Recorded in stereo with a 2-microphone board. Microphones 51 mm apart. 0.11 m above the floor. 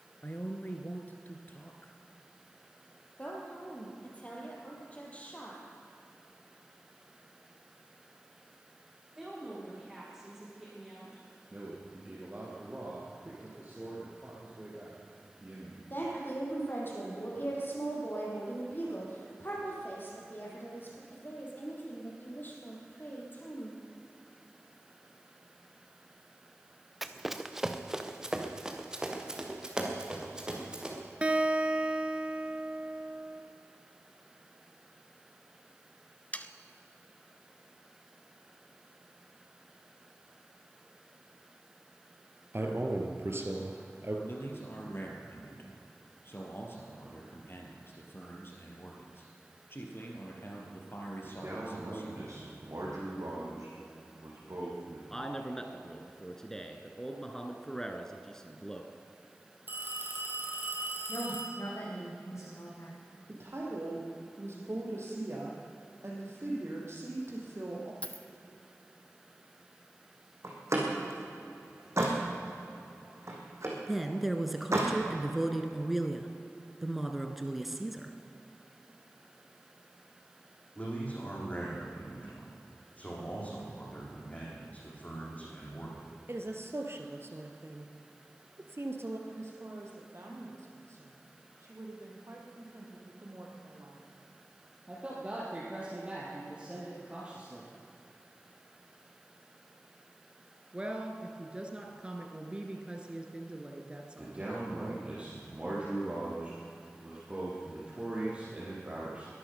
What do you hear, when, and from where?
0.2 s a man speaking: 35° left (ahead or behind), 1.2 m
3.2 s a woman speaking: 25° left (ahead or behind), 4 m
9.2 s a woman speaking: 5° right (ahead or behind), 6.5 m
11.5 s a man speaking: 35° right (ahead or behind), 3.5 m
15.9 s a woman speaking: 40° left (ahead or behind), 5 m
21.1 s a woman speaking: 35° left (ahead or behind), 4 m
27.0 s running footsteps: centre (ahead or behind), 0.9 m; by 30.9 s 15° right (ahead or behind), 4 m
31.2 s a guitar: 20° right (ahead or behind), 1.0 m
36.3 s sawing: 25° left (ahead or behind), 0.6 m
42.5 s a man speaking: 45° right (ahead or behind), 2.5 m
44.2 s a man speaking: 45° left (ahead or behind), 3 m
51.2 s a man speaking: 70° right (ahead or behind), 5 m
55.1 s a man speaking: 10° left (ahead or behind), 1.3 m
59.7 s a phone ringing: 40° right (ahead or behind), 3 m
61.1 s a woman speaking: 65° left (ahead or behind), 6.5 m
63.3 s a woman speaking: 50° right (ahead or behind), 4.5 m
68.0 s a dropped coin: 25° left (ahead or behind), 1.1 m
70.4 s a door slam: 60° right (ahead or behind), 3.5 m
73.9 s a woman speaking: 5° right (ahead or behind), 1.2 m
80.8 s a man speaking: 30° left (ahead or behind), 6 m
86.3 s a woman speaking: 50° right (ahead or behind), 2.0 m
89.3 s a woman speaking: 60° right (ahead or behind), 4 m
94.9 s a man speaking: 20° right (ahead or behind), 3 m
100.7 s a woman speaking: 20° right (ahead or behind), 1.9 m
104.2 s a man speaking: 25° right (ahead or behind), 4 m